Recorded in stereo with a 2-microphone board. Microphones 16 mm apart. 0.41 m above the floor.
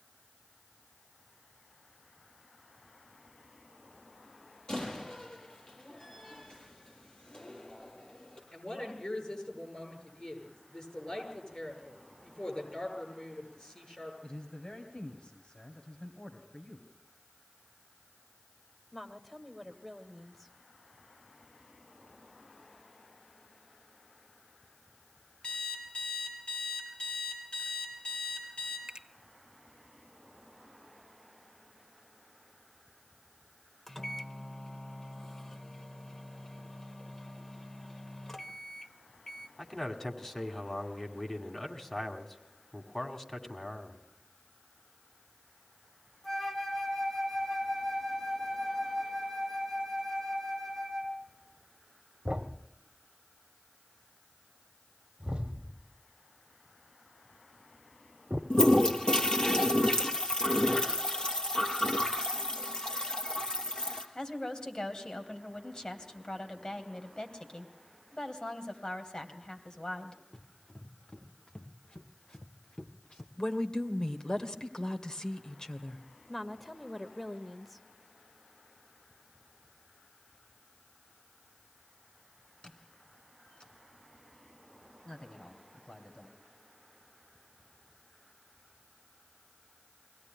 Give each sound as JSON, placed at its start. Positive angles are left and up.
{"t": 4.7, "sound": "a door slam", "side_deg": 55, "distance_m": 7.0}
{"t": 8.5, "sound": "a woman speaking", "side_deg": 55, "distance_m": 8.5}
{"t": 14.2, "sound": "a man speaking", "side_deg": 60, "distance_m": 2.5}
{"t": 18.9, "sound": "a woman speaking", "side_deg": 15, "distance_m": 1.9}
{"t": 25.4, "sound": "an alarm clock", "side_deg": 80, "distance_m": 5.5}
{"t": 28.9, "sound": "a finger snap", "side_deg": -35, "distance_m": 1.3}
{"t": 33.9, "sound": "a microwave", "side_deg": 25, "distance_m": 0.9}
{"t": 39.6, "sound": "a man speaking", "side_deg": 25, "distance_m": 2.5}
{"t": 46.2, "sound": "a flute", "side_deg": 25, "distance_m": 3.0}
{"t": 52.2, "sound": "a thud", "side_deg": -80, "distance_m": 1.5}
{"t": 58.5, "sound": "a toilet flushing", "side_deg": 45, "distance_m": 3.0}
{"t": 64.2, "sound": "a woman speaking", "side_deg": 50, "distance_m": 2.5}
{"t": 70.3, "sound": "running footsteps", "side_deg": 35, "distance_m": 2.5}
{"t": 73.4, "sound": "a woman speaking", "side_deg": 45, "distance_m": 1.9}
{"t": 76.3, "sound": "a woman speaking", "side_deg": 5, "distance_m": 1.2}
{"t": 82.6, "sound": "a squeak", "side_deg": 65, "distance_m": 2.5}
{"t": 85.0, "sound": "a man speaking", "side_deg": 70, "distance_m": 3.5}